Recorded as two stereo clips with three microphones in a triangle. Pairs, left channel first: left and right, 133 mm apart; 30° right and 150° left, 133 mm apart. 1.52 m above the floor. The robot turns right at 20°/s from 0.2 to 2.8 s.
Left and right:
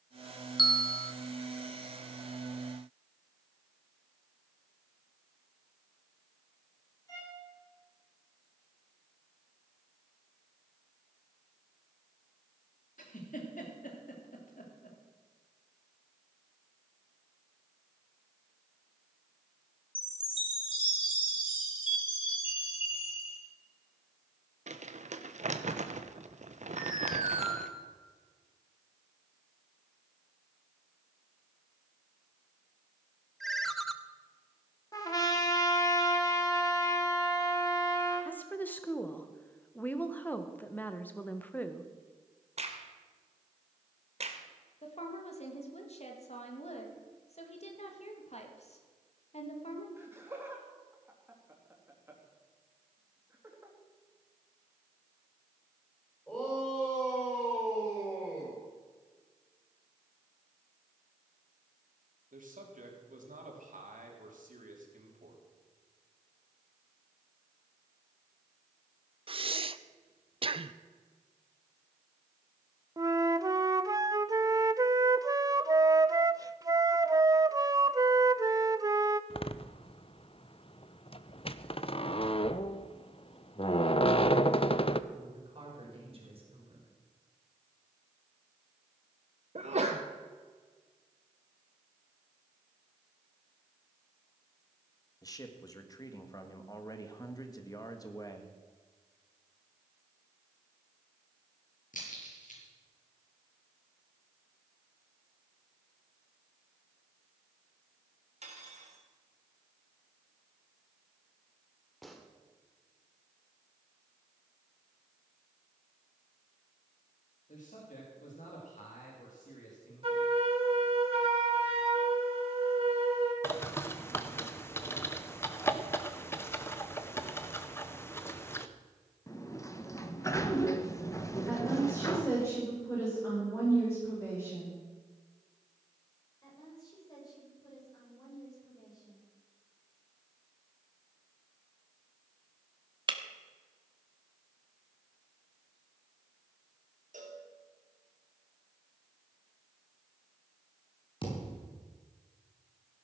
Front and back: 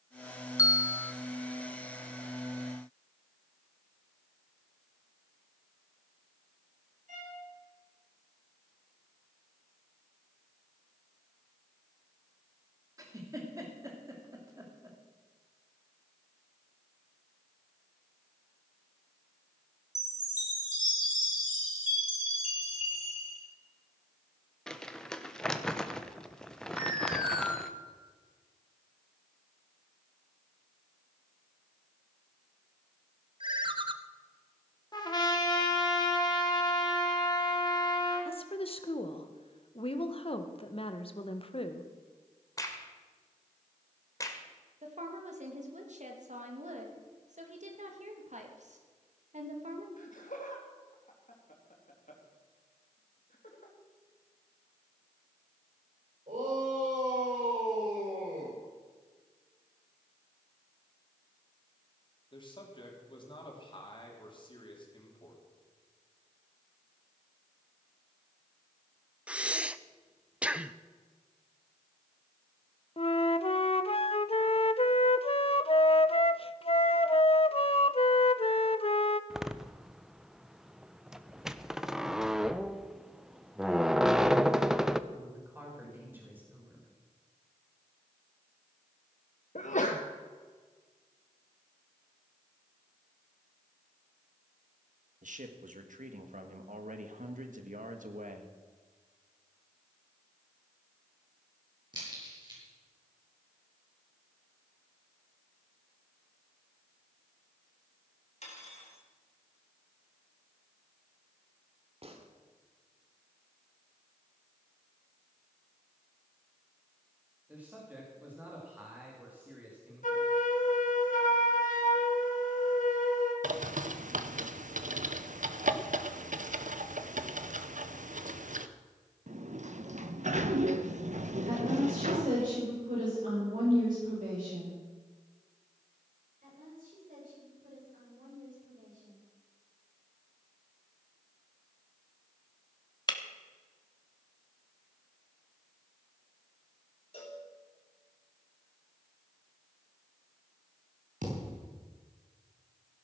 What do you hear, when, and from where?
0.6 s a bell: 35° left, 0.7 m; by 1.1 s 45° left, 0.7 m
7.1 s a violin: 150° left, 6 m
13.0 s a giggle: 85° left, 2.5 m
19.9 s a chime: 140° left, 6.5 m
24.7 s crumpling: 115° right, 1.0 m
26.8 s an alarm: 100° left, 9 m
33.4 s a ringtone: 175° left, 0.9 m
34.9 s a trumpet: 25° left, 1.8 m
38.2 s a woman speaking: 10° left, 1.3 m
42.6 s a crack: 90° right, 1.8 m
44.8 s a woman speaking: 125° left, 2.5 m
50.0 s laughter: 20° right, 3.5 m
56.3 s a shout: 175° left, 7.5 m
62.3 s a man speaking: 80° right, 3.5 m
69.3 s breathing: 130° right, 0.6 m
73.0 s a flute: 35° right, 0.5 m
79.3 s a door slam: 65° left, 0.6 m
85.1 s a woman speaking: 135° right, 5 m
89.5 s a sneeze: 55° right, 1.1 m
95.2 s a man speaking: 150° left, 1.7 m
101.9 s a crack: 95° left, 6.5 m
108.4 s cutlery clinking: 60° right, 3.5 m
112.0 s a gunshot: straight behind, 1.9 m
117.5 s a man speaking: 75° left, 3 m
120.0 s a flute: 45° right, 3 m
123.4 s a bird: 160° left, 0.8 m
129.3 s a sliding door: 155° left, 1.0 m
131.5 s a woman speaking: 160° left, 5 m
136.4 s a woman speaking: 150° left, 8 m
143.1 s breaking glass: 65° right, 1.2 m
147.1 s a cowbell: 75° right, 4 m
151.2 s a thud: 140° left, 5 m